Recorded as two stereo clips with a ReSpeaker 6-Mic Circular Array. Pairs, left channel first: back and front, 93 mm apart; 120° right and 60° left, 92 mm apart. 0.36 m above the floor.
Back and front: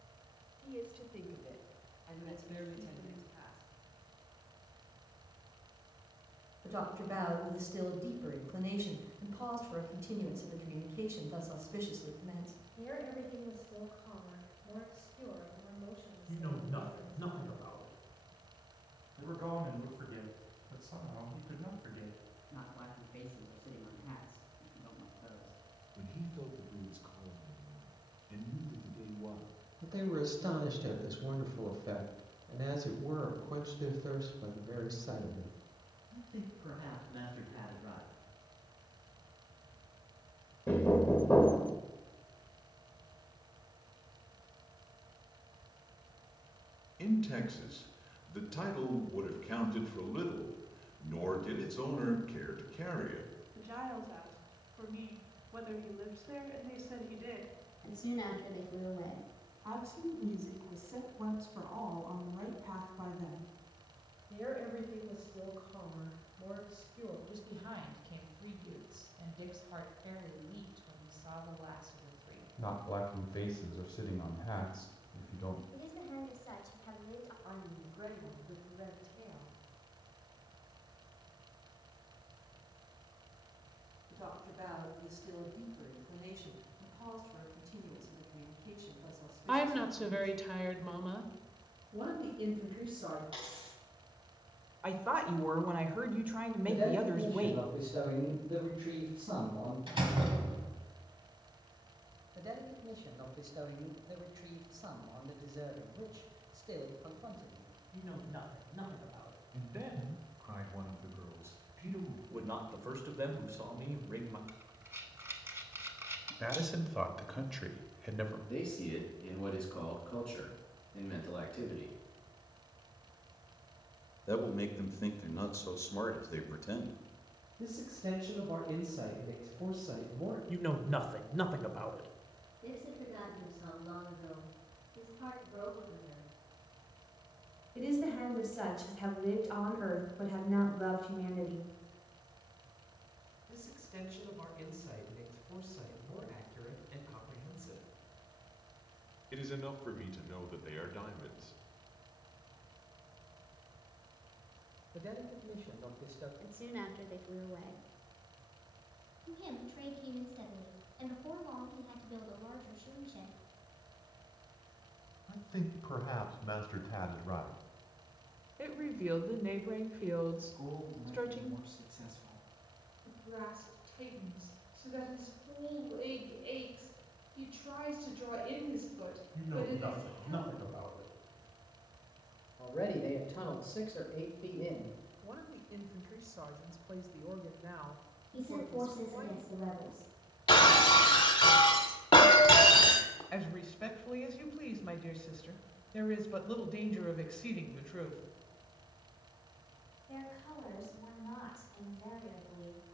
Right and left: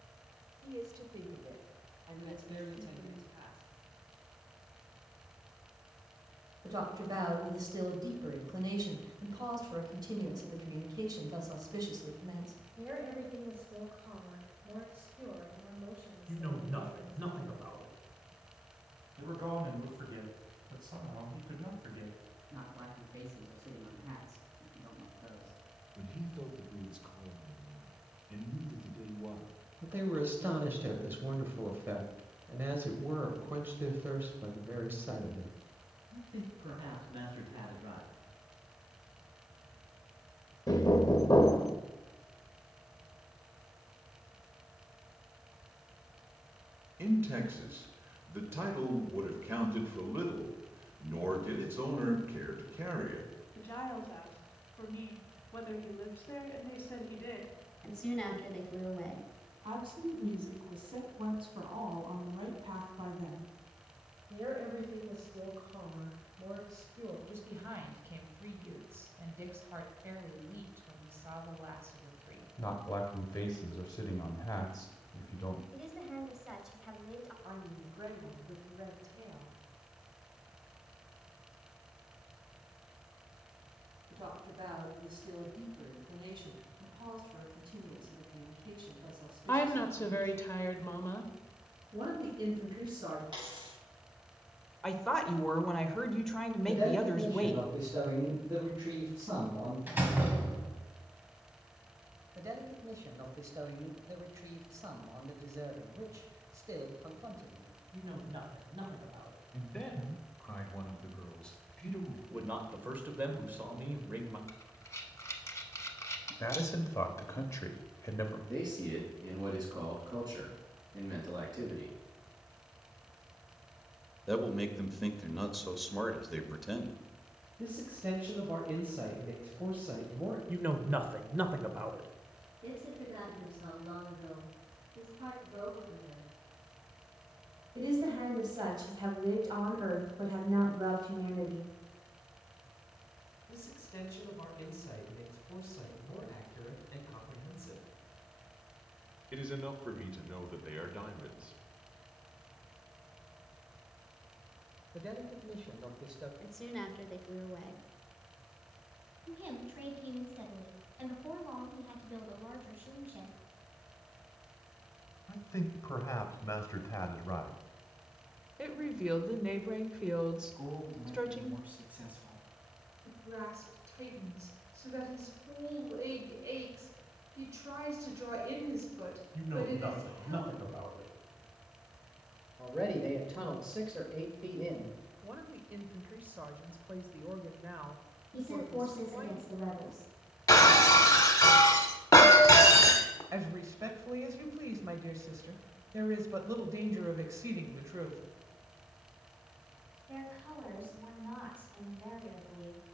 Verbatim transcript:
He is to think of it, and let barely ten minutes pass. The doctor bowed with a still deeper inclination, and paused for a continuance of the communication thus auspiciously commenced. Here everything was still calmer, more obscure, more motionless. You know nothing, nothing about it. They were gone and would forget, but somehow he could not forget. Not laughing faces or sitting on hats, if you don't like those. But he felt the birds calling him, and knew that the day was. But they were astonished at this wonderful effect, and as it were, quenched their thirst by the very sight of it. I think perhaps Master Tad is right. In Texas, the title would have counted for little, nor did its owner care to carry it. The Giles asked, for me, whether he lived there, and they said he did. And soon after they flew away. Absolute music was set once for all on the right path by them. Here everything was still calmer, more obscure. Just behind came three youths, and Dick's heart fairly leaped when he saw the last of the three. Not blacking faces or sitting on hats, if you don't... It is the hand of such as have lived... I mean the grey one with the red tail. The doctor bowed with a still deeper inclination, and paused for a continuance of the communication thus auspicious. I am not so very tired, Mama. One of the infantry sergeants... I thought you were when I heard you trying to make the, the others wait. Bestowing the retrieved sum on... The delicate mission of bestowing the retrieved sum on the deserving, which still confronted me. You know nothing, nothing about it. And then, cried one of the girls, Peter, would not the first of them who saw me ring my... Madison thought the country had never... They see it in what is called culture, in mental activity. That will make them think they're not so smart as they pretend. This extension of our insight makes foresight more... You know nothing, nothing about it. Bibbs had forgotten himself long ago. His heart broke over her. It is the hand of such as have lived on earth but have not loved humanity. This extension of our insight makes foresight more accurate and comprehensive. It is enough for me to know that they are diamonds. The delicate mission of bestowing... And soon after they flew away. To him trade came in steadily, and before long he had to build a larger shooting shed. I think perhaps Master Tad is right. It revealed the neighboring fields, Gold stretching more successful. The grasp tightens so that his whole leg aches. He tries to draw in his foot, you know but it nothing, is nothing about it. Already they have tunneled six or eight feet in. One of the infantry sergeants plays the organ now. He sent forces against the rebels. As respectfully as you please, my dear sister. There is but little danger of exceeding the truth. Their colors were not invariably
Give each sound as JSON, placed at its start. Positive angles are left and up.
{"t": 0.6, "sound": "a woman speaking", "azimuth_deg": 50, "distance_m": 1.0}
{"t": 2.2, "sound": "a man speaking", "azimuth_deg": 55, "distance_m": 2.5}
{"t": 6.6, "sound": "a woman speaking", "azimuth_deg": 50, "distance_m": 1.9}
{"t": 12.8, "sound": "a woman speaking", "azimuth_deg": 110, "distance_m": 1.6}
{"t": 16.3, "sound": "a man speaking", "azimuth_deg": 130, "distance_m": 3.0}
{"t": 19.2, "sound": "a man speaking", "azimuth_deg": 30, "distance_m": 3.0}
{"t": 22.5, "sound": "a man speaking", "azimuth_deg": 110, "distance_m": 3.0}
{"t": 25.9, "sound": "a man speaking", "azimuth_deg": 5, "distance_m": 1.2}
{"t": 29.8, "sound": "a woman speaking", "azimuth_deg": 5, "distance_m": 1.5}
{"t": 36.1, "sound": "a man speaking", "azimuth_deg": 35, "distance_m": 4.5}
{"t": 40.7, "sound": "knocking", "azimuth_deg": -120, "distance_m": 0.6}
{"t": 47.0, "sound": "a man speaking", "azimuth_deg": 100, "distance_m": 1.3}
{"t": 53.5, "sound": "a woman speaking", "azimuth_deg": -55, "distance_m": 2.0}
{"t": 57.8, "sound": "a woman speaking", "azimuth_deg": 155, "distance_m": 2.0}
{"t": 59.6, "sound": "a woman speaking", "azimuth_deg": 55, "distance_m": 2.5}
{"t": 64.3, "sound": "a woman speaking", "azimuth_deg": 75, "distance_m": 1.3}
{"t": 67.3, "sound": "a woman speaking", "azimuth_deg": 5, "distance_m": 1.7}
{"t": 72.6, "sound": "a man speaking", "azimuth_deg": -165, "distance_m": 1.1}
{"t": 75.7, "sound": "a woman speaking", "azimuth_deg": 145, "distance_m": 1.8}
{"t": 77.4, "sound": "a woman speaking", "azimuth_deg": 20, "distance_m": 1.9}
{"t": 84.1, "sound": "a woman speaking", "azimuth_deg": 50, "distance_m": 3.0}
{"t": 89.5, "sound": "a woman speaking", "azimuth_deg": -85, "distance_m": 1.0}
{"t": 91.9, "sound": "a woman speaking", "azimuth_deg": 25, "distance_m": 4.5}
{"t": 93.3, "sound": "a dropped coin", "azimuth_deg": 25, "distance_m": 5.0}
{"t": 94.8, "sound": "a woman speaking", "azimuth_deg": -40, "distance_m": 0.9}
{"t": 96.7, "sound": "a man speaking", "azimuth_deg": 15, "distance_m": 3.5}
{"t": 99.9, "sound": "a door slam", "azimuth_deg": -5, "distance_m": 1.7}
{"t": 102.3, "sound": "a man speaking", "azimuth_deg": 20, "distance_m": 1.5}
{"t": 107.9, "sound": "a man speaking", "azimuth_deg": 60, "distance_m": 3.0}
{"t": 109.5, "sound": "a man speaking", "azimuth_deg": -45, "distance_m": 1.5}
{"t": 112.3, "sound": "a man speaking", "azimuth_deg": 15, "distance_m": 1.3}
{"t": 114.5, "sound": "breathing", "azimuth_deg": -60, "distance_m": 1.0}
{"t": 116.4, "sound": "a man speaking", "azimuth_deg": -85, "distance_m": 1.0}
{"t": 118.5, "sound": "a man speaking", "azimuth_deg": 100, "distance_m": 3.5}
{"t": 124.3, "sound": "a man speaking", "azimuth_deg": 150, "distance_m": 0.9}
{"t": 127.6, "sound": "a man speaking", "azimuth_deg": 0, "distance_m": 1.3}
{"t": 130.5, "sound": "a man speaking", "azimuth_deg": 95, "distance_m": 0.8}
{"t": 132.6, "sound": "a woman speaking", "azimuth_deg": 45, "distance_m": 5.0}
{"t": 137.8, "sound": "a woman speaking", "azimuth_deg": 85, "distance_m": 2.5}
{"t": 143.5, "sound": "a man speaking", "azimuth_deg": -60, "distance_m": 2.5}
{"t": 149.3, "sound": "a man speaking", "azimuth_deg": 105, "distance_m": 1.1}
{"t": 154.9, "sound": "a man speaking", "azimuth_deg": -10, "distance_m": 0.9}
{"t": 156.4, "sound": "a woman speaking", "azimuth_deg": -35, "distance_m": 0.9}
{"t": 159.3, "sound": "a woman speaking", "azimuth_deg": -5, "distance_m": 2.0}
{"t": 165.3, "sound": "a man speaking", "azimuth_deg": -170, "distance_m": 1.2}
{"t": 168.6, "sound": "a woman speaking", "azimuth_deg": 0, "distance_m": 0.8}
{"t": 170.6, "sound": "a man speaking", "azimuth_deg": -10, "distance_m": 2.5}
{"t": 173.1, "sound": "a woman speaking", "azimuth_deg": 5, "distance_m": 3.5}
{"t": 179.3, "sound": "a man speaking", "azimuth_deg": 10, "distance_m": 2.0}
{"t": 182.6, "sound": "a man speaking", "azimuth_deg": 135, "distance_m": 1.2}
{"t": 185.2, "sound": "a woman speaking", "azimuth_deg": 10, "distance_m": 1.0}
{"t": 188.3, "sound": "a woman speaking", "azimuth_deg": 10, "distance_m": 2.5}
{"t": 190.5, "sound": "breaking glass", "azimuth_deg": -170, "distance_m": 0.9}
{"t": 193.3, "sound": "a woman speaking", "azimuth_deg": 100, "distance_m": 1.2}
{"t": 200.1, "sound": "a woman speaking", "azimuth_deg": 125, "distance_m": 3.0}